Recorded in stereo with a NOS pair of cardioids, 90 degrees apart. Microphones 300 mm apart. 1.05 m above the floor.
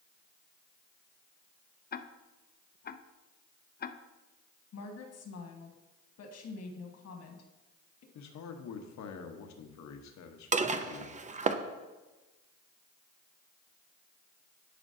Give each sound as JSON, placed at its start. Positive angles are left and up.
{"t": 1.9, "sound": "ticking", "azimuth_deg": 30, "distance_m": 0.5}
{"t": 4.7, "sound": "a woman speaking", "azimuth_deg": 60, "distance_m": 1.5}
{"t": 8.2, "sound": "a man speaking", "azimuth_deg": 65, "distance_m": 1.1}
{"t": 10.5, "sound": "dishes clattering", "azimuth_deg": -25, "distance_m": 0.5}